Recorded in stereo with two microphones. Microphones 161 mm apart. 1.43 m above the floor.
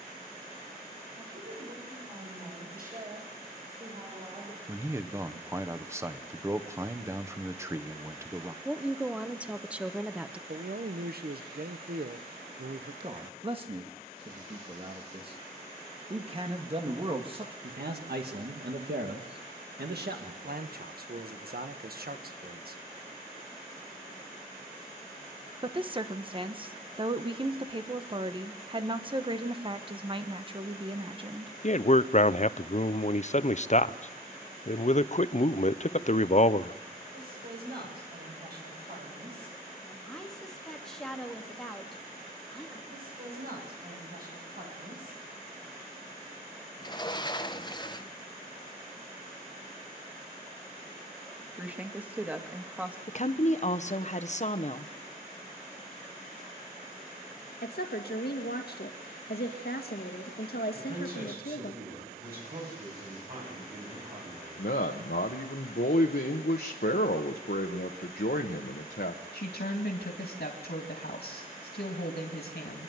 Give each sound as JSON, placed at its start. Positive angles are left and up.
{"t": 1.2, "sound": "a woman speaking", "side_deg": -85, "distance_m": 6.5}
{"t": 2.7, "sound": "a woman speaking", "side_deg": -60, "distance_m": 6.5}
{"t": 4.7, "sound": "a man speaking", "side_deg": -15, "distance_m": 1.0}
{"t": 8.7, "sound": "a woman speaking", "side_deg": -10, "distance_m": 0.9}
{"t": 10.5, "sound": "a man speaking", "side_deg": -75, "distance_m": 0.9}
{"t": 13.0, "sound": "a man speaking", "side_deg": -35, "distance_m": 1.4}
{"t": 17.6, "sound": "a man speaking", "side_deg": -85, "distance_m": 1.7}
{"t": 20.4, "sound": "a man speaking", "side_deg": -70, "distance_m": 1.3}
{"t": 25.6, "sound": "a woman speaking", "side_deg": -30, "distance_m": 1.2}
{"t": 31.6, "sound": "a man speaking", "side_deg": 50, "distance_m": 0.5}
{"t": 37.1, "sound": "a woman speaking", "side_deg": -80, "distance_m": 7.5}
{"t": 39.8, "sound": "a woman speaking", "side_deg": 5, "distance_m": 2.5}
{"t": 42.9, "sound": "a woman speaking", "side_deg": -70, "distance_m": 7.0}
{"t": 46.8, "sound": "a sliding door", "side_deg": 25, "distance_m": 0.7}
{"t": 51.6, "sound": "a woman speaking", "side_deg": -10, "distance_m": 1.6}
{"t": 53.1, "sound": "a woman speaking", "side_deg": 45, "distance_m": 0.9}
{"t": 57.6, "sound": "a woman speaking", "side_deg": 80, "distance_m": 2.0}
{"t": 60.7, "sound": "a man speaking", "side_deg": -75, "distance_m": 8.0}
{"t": 64.6, "sound": "a man speaking", "side_deg": 85, "distance_m": 1.1}
{"t": 69.3, "sound": "a woman speaking", "side_deg": 80, "distance_m": 2.5}